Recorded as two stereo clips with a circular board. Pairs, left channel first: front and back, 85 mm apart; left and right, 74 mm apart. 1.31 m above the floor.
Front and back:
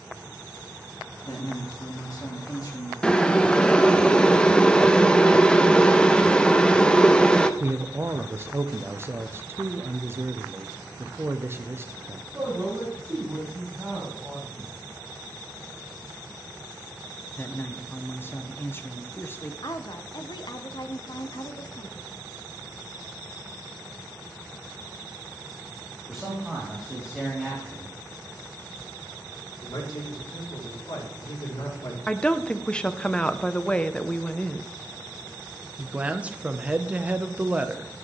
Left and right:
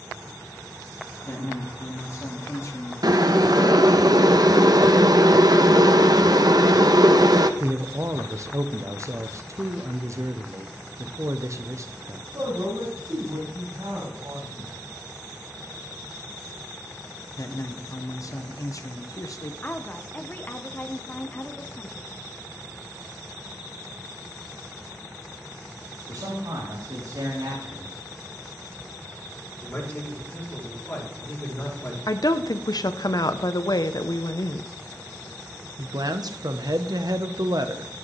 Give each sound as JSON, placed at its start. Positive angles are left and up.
{"t": 1.2, "sound": "a man speaking", "azimuth_deg": 40, "distance_m": 2.0}
{"t": 3.0, "sound": "boiling", "azimuth_deg": -75, "distance_m": 0.8}
{"t": 7.6, "sound": "a man speaking", "azimuth_deg": -125, "distance_m": 0.8}
{"t": 12.3, "sound": "a man speaking", "azimuth_deg": -115, "distance_m": 7.0}
{"t": 17.4, "sound": "a man speaking", "azimuth_deg": 60, "distance_m": 1.0}
{"t": 19.6, "sound": "a woman speaking", "azimuth_deg": 25, "distance_m": 1.1}
{"t": 26.1, "sound": "a man speaking", "azimuth_deg": -95, "distance_m": 3.0}
{"t": 29.6, "sound": "a man speaking", "azimuth_deg": 25, "distance_m": 5.5}
{"t": 32.1, "sound": "a woman speaking", "azimuth_deg": 80, "distance_m": 0.8}
{"t": 35.8, "sound": "a man speaking", "azimuth_deg": -105, "distance_m": 1.0}